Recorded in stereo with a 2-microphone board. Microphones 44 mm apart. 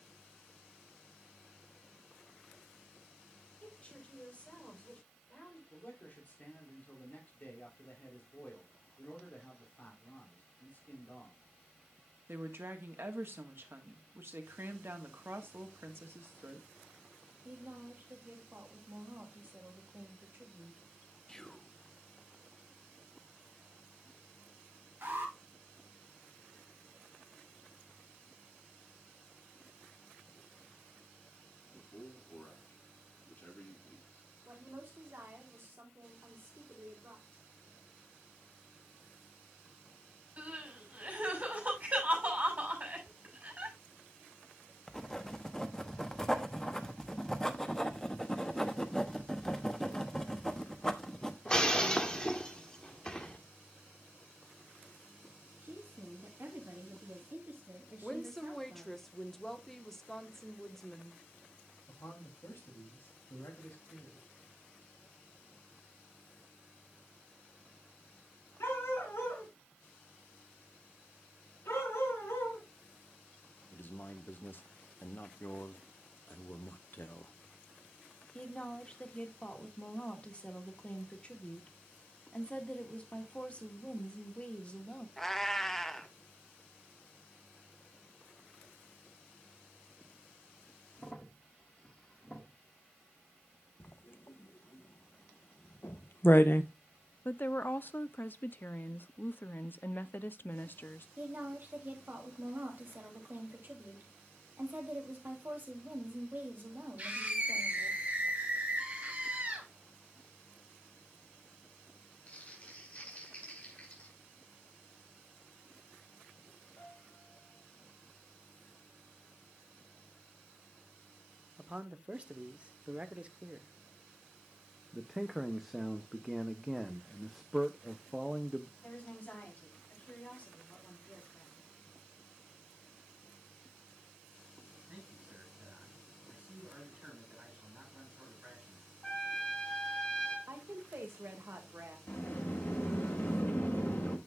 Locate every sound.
3.6 s a woman speaking: 35° left (ahead or behind), 6.5 m
5.7 s a man speaking: 45° left (ahead or behind), 3.5 m
12.3 s a woman speaking: 65° right (ahead or behind), 1.5 m
17.4 s a woman speaking: 45° right (ahead or behind), 2.5 m
21.3 s whispering: 15° left (ahead or behind), 0.6 m
25.0 s an alarm: 60° right (ahead or behind), 2.5 m
31.7 s a man speaking: 45° left (ahead or behind), 7 m
34.5 s a woman speaking: 65° right (ahead or behind), 3 m
40.4 s crying: 35° right (ahead or behind), 6 m
44.9 s writing: 15° left (ahead or behind), 1.0 m
51.5 s breaking glass: 20° left (ahead or behind), 1.4 m
55.6 s a woman speaking: 55° right (ahead or behind), 2.0 m
58.0 s a woman speaking: 10° left (ahead or behind), 1.2 m
61.9 s a man speaking: 70° left (ahead or behind), 3 m
68.6 s a dog barking: 80° left, 5 m
73.7 s a man speaking: 50° left (ahead or behind), 0.8 m
78.3 s a woman speaking: 25° left (ahead or behind), 1.6 m
85.2 s a cat meowing: 10° left (ahead or behind), 0.7 m
91.0 s a crack: 25° left (ahead or behind), 1.5 m
93.8 s writing: 60° left (ahead or behind), 0.7 m
97.2 s a woman speaking: 50° left (ahead or behind), 0.5 m
101.2 s a woman speaking: 45° right (ahead or behind), 3 m
107.0 s a scream: 35° right (ahead or behind), 5.5 m
112.3 s crumpling: 35° left (ahead or behind), 4 m
116.8 s a piano: 65° left (ahead or behind), 6 m
121.6 s a man speaking: 30° right (ahead or behind), 0.9 m
124.9 s a man speaking: 5° right (ahead or behind), 0.6 m
128.8 s a woman speaking: 40° left (ahead or behind), 4 m
134.9 s a man speaking: 35° right (ahead or behind), 6 m
139.0 s a trumpet: 15° left (ahead or behind), 2.5 m
140.5 s a woman speaking: 65° right (ahead or behind), 2 m
142.1 s a sliding door: 50° left (ahead or behind), 1.1 m